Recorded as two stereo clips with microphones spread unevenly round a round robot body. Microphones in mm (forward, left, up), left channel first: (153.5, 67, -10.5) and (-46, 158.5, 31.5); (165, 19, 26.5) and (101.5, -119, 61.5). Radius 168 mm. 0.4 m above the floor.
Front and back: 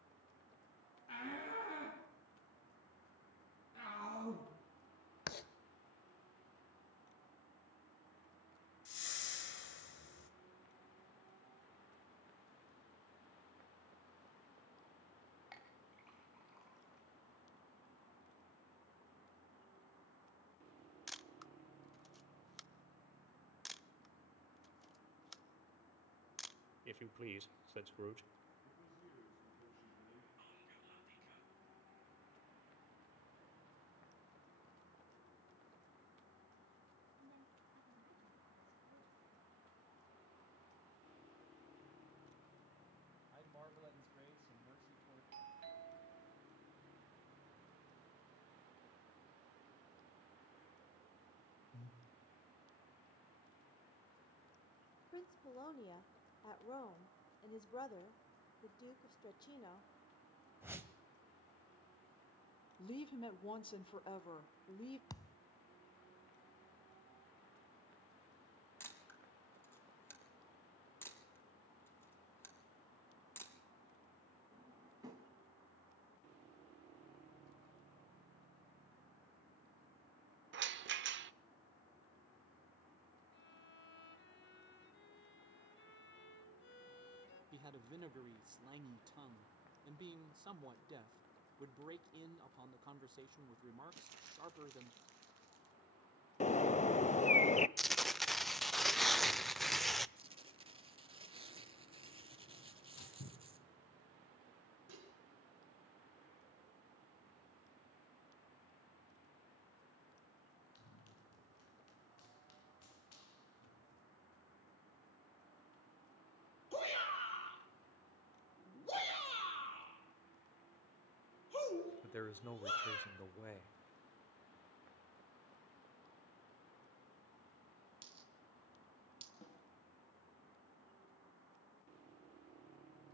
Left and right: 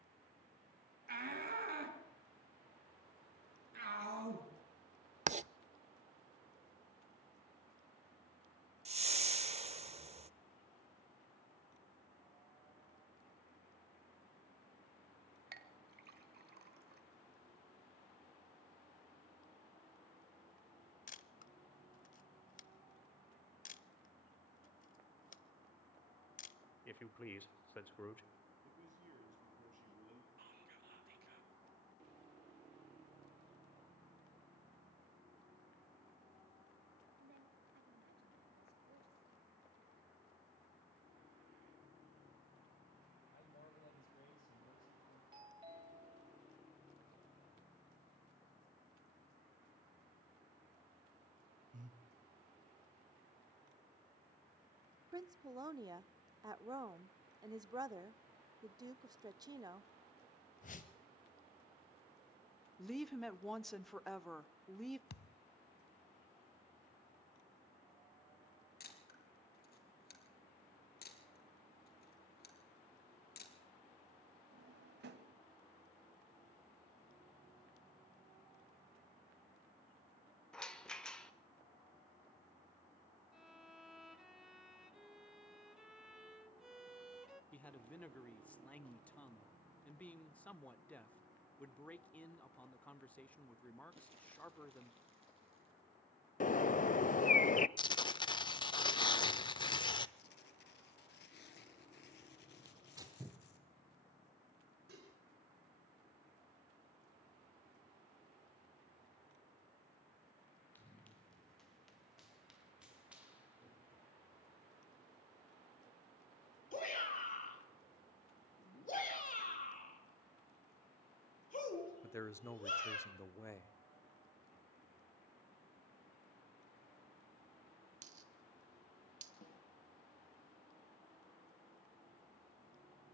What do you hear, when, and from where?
1.1 s a shout: 95° right, 5 m; by 4.5 s 100° right, 9 m
5.3 s writing: 60° right, 0.6 m
8.8 s a whoosh: 60° right, 0.7 m
15.5 s a clink: 110° right, 1.7 m
21.1 s a camera shutter: 60° left, 0.8 m
26.9 s a man speaking: 105° left, 1.0 m
28.6 s a man speaking: 80° right, 6 m
30.4 s whispering: 140° right, 2 m
37.2 s a woman speaking: 145° right, 2.5 m
43.3 s a man speaking: 70° left, 3 m
45.3 s a doorbell: 170° left, 3.5 m
51.7 s breathing: 75° right, 1.8 m
55.1 s a woman speaking: 45° right, 0.8 m
60.6 s a whoosh: 70° left, 2.5 m
62.8 s a woman speaking: 5° right, 1.0 m
65.1 s a thud: 55° left, 0.6 m
68.8 s a camera shutter: 55° left, 4.5 m
74.5 s a drawer: 125° right, 1.3 m
80.5 s a rattle: 135° left, 0.7 m
83.3 s a violin: 20° right, 2.5 m
87.5 s a man speaking: 85° left, 0.8 m
93.9 s crumpling: 175° left, 2.5 m
96.4 s a bird: 35° left, 0.8 m
97.8 s tearing paper: 50° left, 0.8 m
100.2 s tearing paper: 90° left, 1.3 m
102.7 s tearing paper: 45° right, 5 m
104.9 s dishes clattering: 160° right, 4 m
110.8 s running footsteps: 15° right, 3.5 m; by 114.1 s 35° right, 6.5 m
116.7 s a shout: 35° left, 7 m
122.0 s a man speaking: 30° left, 0.8 m
128.0 s a dropped coin: 145° right, 0.5 m
129.4 s a snare drum: 35° left, 7.5 m